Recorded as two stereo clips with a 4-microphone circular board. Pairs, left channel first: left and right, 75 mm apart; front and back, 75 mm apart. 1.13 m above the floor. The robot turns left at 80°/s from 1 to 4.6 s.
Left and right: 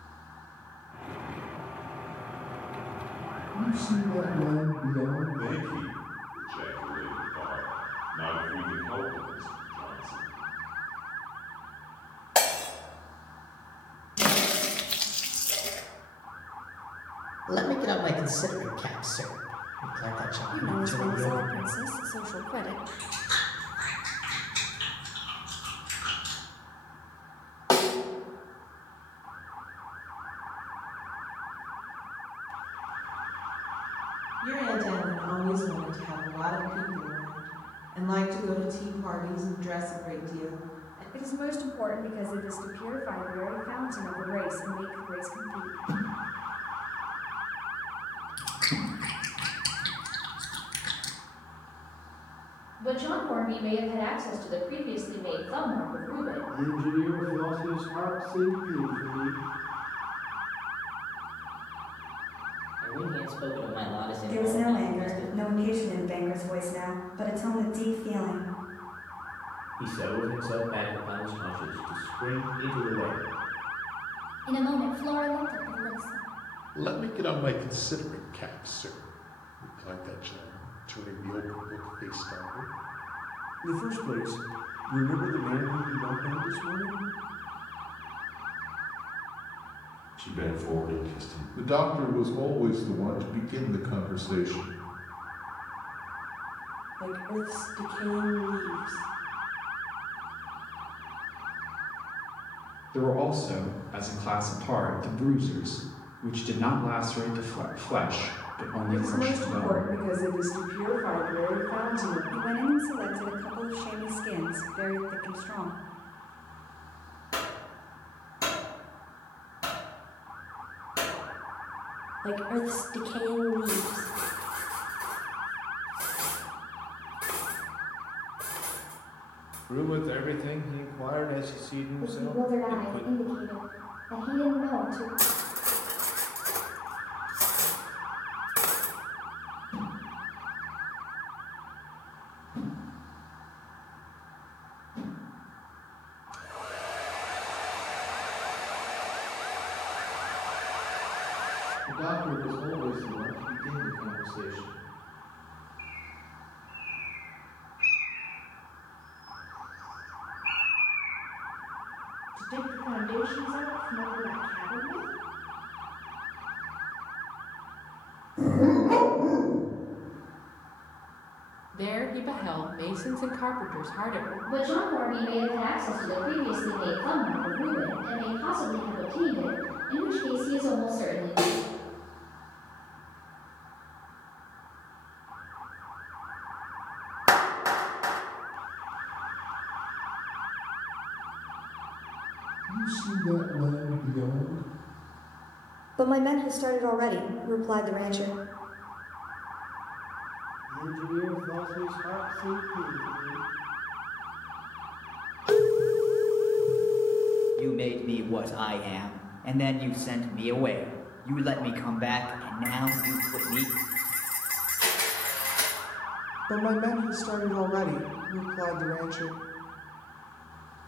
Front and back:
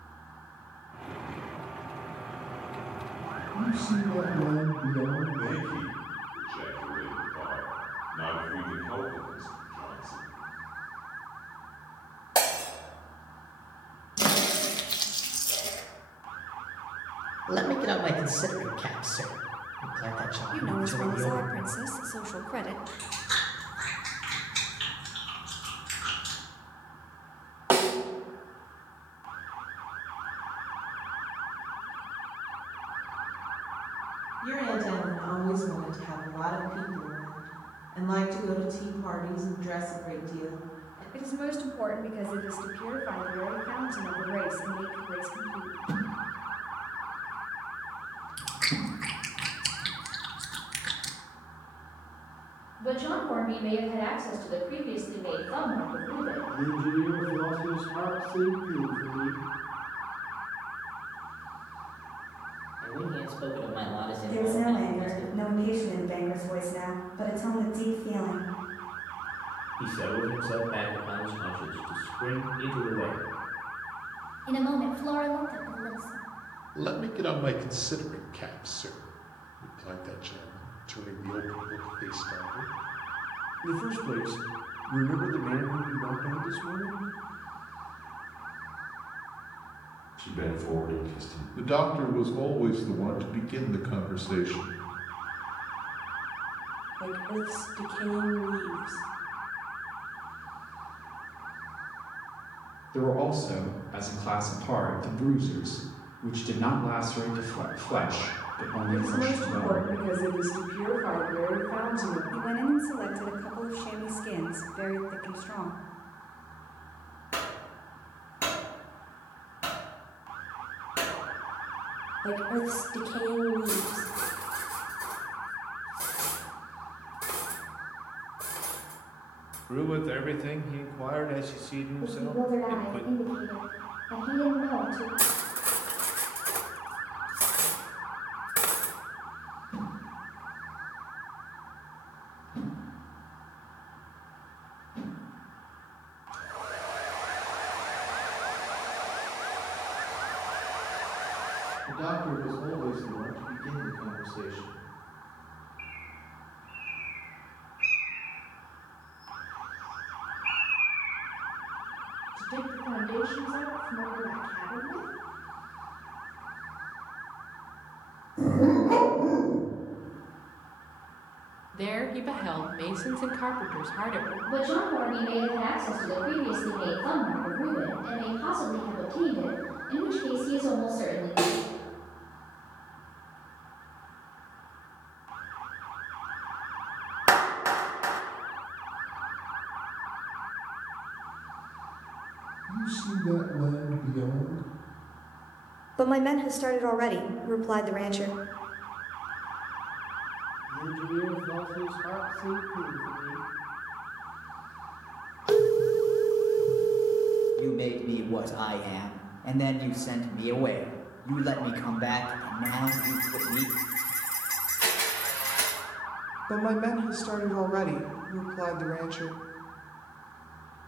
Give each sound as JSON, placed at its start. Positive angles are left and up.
{"t": 3.5, "sound": "a man speaking", "azimuth_deg": 165, "distance_m": 1.1}
{"t": 5.4, "sound": "a man speaking", "azimuth_deg": 75, "distance_m": 3.0}
{"t": 12.3, "sound": "breaking glass", "azimuth_deg": 15, "distance_m": 2.5}
{"t": 14.2, "sound": "a crack", "azimuth_deg": 15, "distance_m": 0.5}
{"t": 17.5, "sound": "a man speaking", "azimuth_deg": 105, "distance_m": 0.8}
{"t": 20.5, "sound": "a woman speaking", "azimuth_deg": 85, "distance_m": 0.6}
{"t": 22.9, "sound": "chewing", "azimuth_deg": 90, "distance_m": 2.5}
{"t": 27.7, "sound": "a snare drum", "azimuth_deg": 125, "distance_m": 0.8}
{"t": 34.4, "sound": "a woman speaking", "azimuth_deg": -20, "distance_m": 1.1}
{"t": 41.1, "sound": "a woman speaking", "azimuth_deg": 110, "distance_m": 0.8}
{"t": 45.9, "sound": "a whoosh", "azimuth_deg": -90, "distance_m": 0.5}
{"t": 48.4, "sound": "chewing", "azimuth_deg": 90, "distance_m": 0.6}
{"t": 52.8, "sound": "a woman speaking", "azimuth_deg": 50, "distance_m": 3.0}
{"t": 56.5, "sound": "a man speaking", "azimuth_deg": 10, "distance_m": 2.5}
{"t": 62.8, "sound": "a man speaking", "azimuth_deg": 120, "distance_m": 1.4}
{"t": 64.3, "sound": "a woman speaking", "azimuth_deg": 0, "distance_m": 1.4}
{"t": 69.8, "sound": "a man speaking", "azimuth_deg": -60, "distance_m": 2.0}
{"t": 74.5, "sound": "a woman speaking", "azimuth_deg": 70, "distance_m": 1.0}
{"t": 76.8, "sound": "a man speaking", "azimuth_deg": 120, "distance_m": 0.5}
{"t": 83.6, "sound": "a man speaking", "azimuth_deg": 110, "distance_m": 0.7}
{"t": 90.2, "sound": "a man speaking", "azimuth_deg": -5, "distance_m": 2.5}
{"t": 91.6, "sound": "a man speaking", "azimuth_deg": -70, "distance_m": 1.1}
{"t": 97.0, "sound": "a woman speaking", "azimuth_deg": 100, "distance_m": 1.2}
{"t": 102.9, "sound": "a man speaking", "azimuth_deg": 20, "distance_m": 1.4}
{"t": 108.9, "sound": "a woman speaking", "azimuth_deg": 115, "distance_m": 1.9}
{"t": 112.3, "sound": "a woman speaking", "azimuth_deg": -40, "distance_m": 0.6}
{"t": 117.3, "sound": "a clunk", "azimuth_deg": 60, "distance_m": 3.0}
{"t": 122.2, "sound": "a woman speaking", "azimuth_deg": 15, "distance_m": 0.9}
{"t": 123.7, "sound": "cutlery clinking", "azimuth_deg": -20, "distance_m": 2.0}
{"t": 129.7, "sound": "a man speaking", "azimuth_deg": 100, "distance_m": 0.7}
{"t": 132.0, "sound": "a woman speaking", "azimuth_deg": 25, "distance_m": 1.4}
{"t": 135.2, "sound": "cutlery clinking", "azimuth_deg": -125, "distance_m": 0.5}
{"t": 139.7, "sound": "a whoosh", "azimuth_deg": 70, "distance_m": 1.3}
{"t": 146.3, "sound": "a hair dryer", "azimuth_deg": 170, "distance_m": 1.1}
{"t": 151.9, "sound": "a man speaking", "azimuth_deg": 100, "distance_m": 2.5}
{"t": 155.8, "sound": "a bird", "azimuth_deg": -55, "distance_m": 1.6}
{"t": 162.4, "sound": "a woman speaking", "azimuth_deg": 20, "distance_m": 0.8}
{"t": 168.4, "sound": "a dog barking", "azimuth_deg": 10, "distance_m": 2.5}
{"t": 171.7, "sound": "a woman speaking", "azimuth_deg": 95, "distance_m": 0.6}
{"t": 174.5, "sound": "a woman speaking", "azimuth_deg": 80, "distance_m": 2.0}
{"t": 181.4, "sound": "a snare drum", "azimuth_deg": -60, "distance_m": 1.5}
{"t": 187.3, "sound": "a clap", "azimuth_deg": -135, "distance_m": 0.5}
{"t": 192.7, "sound": "a man speaking", "azimuth_deg": -55, "distance_m": 2.0}
{"t": 196.0, "sound": "a woman speaking", "azimuth_deg": -90, "distance_m": 0.5}
{"t": 200.7, "sound": "a man speaking", "azimuth_deg": -60, "distance_m": 1.0}
{"t": 205.5, "sound": "a phone ringing", "azimuth_deg": -145, "distance_m": 0.6}
{"t": 207.6, "sound": "a man speaking", "azimuth_deg": 25, "distance_m": 0.5}
{"t": 212.7, "sound": "cutlery clinking", "azimuth_deg": -25, "distance_m": 0.7}
{"t": 214.8, "sound": "a camera shutter", "azimuth_deg": 55, "distance_m": 2.0}
{"t": 216.5, "sound": "a woman speaking", "azimuth_deg": 80, "distance_m": 0.6}